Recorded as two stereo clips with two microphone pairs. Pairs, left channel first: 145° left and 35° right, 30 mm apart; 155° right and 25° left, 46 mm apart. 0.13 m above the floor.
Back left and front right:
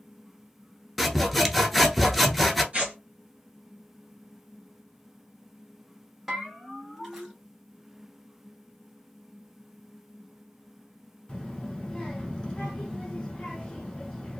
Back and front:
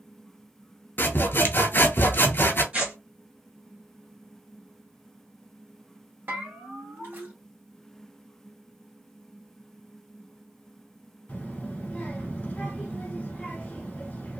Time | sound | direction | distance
1.0 | sawing | 125° right | 0.6 m
2.7 | tearing paper | 15° right | 1.8 m
6.3 | a bell | 45° left | 1.5 m
11.3 | a child speaking | 175° right | 1.4 m